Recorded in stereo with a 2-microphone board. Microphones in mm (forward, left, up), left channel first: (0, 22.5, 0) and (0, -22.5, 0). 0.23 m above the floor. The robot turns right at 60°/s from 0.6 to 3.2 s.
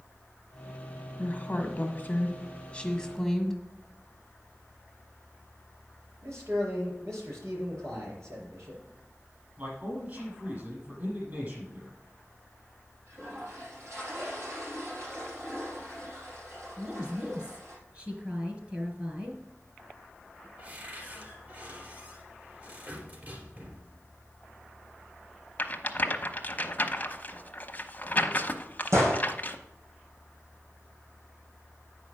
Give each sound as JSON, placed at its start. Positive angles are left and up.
{"t": 1.2, "sound": "a woman speaking", "azimuth_deg": 45, "distance_m": 1.6}
{"t": 6.2, "sound": "a man speaking", "side_deg": -75, "distance_m": 6.0}
{"t": 9.6, "sound": "a man speaking", "side_deg": -40, "distance_m": 6.5}
{"t": 13.1, "sound": "a toilet flushing", "side_deg": -65, "distance_m": 5.0}
{"t": 16.8, "sound": "a woman speaking", "side_deg": -30, "distance_m": 3.5}
{"t": 20.6, "sound": "a cupboard door", "side_deg": -40, "distance_m": 3.5}
{"t": 25.6, "sound": "a rattle", "side_deg": 35, "distance_m": 0.9}
{"t": 28.9, "sound": "a gunshot", "side_deg": -80, "distance_m": 4.5}